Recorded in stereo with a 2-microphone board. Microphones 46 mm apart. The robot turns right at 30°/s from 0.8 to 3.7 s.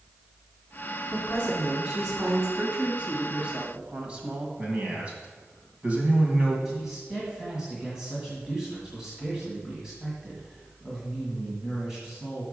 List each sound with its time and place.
1.1 s a woman speaking: 160° right, 1.6 m; by 2.5 s 120° right, 1.6 m
2.6 s a woman speaking: 65° right, 1.7 m; by 4.5 s 30° right, 1.7 m
4.6 s a man speaking: 25° right (ahead or behind), 2.5 m
6.7 s a man speaking: 10° right (ahead or behind), 1.9 m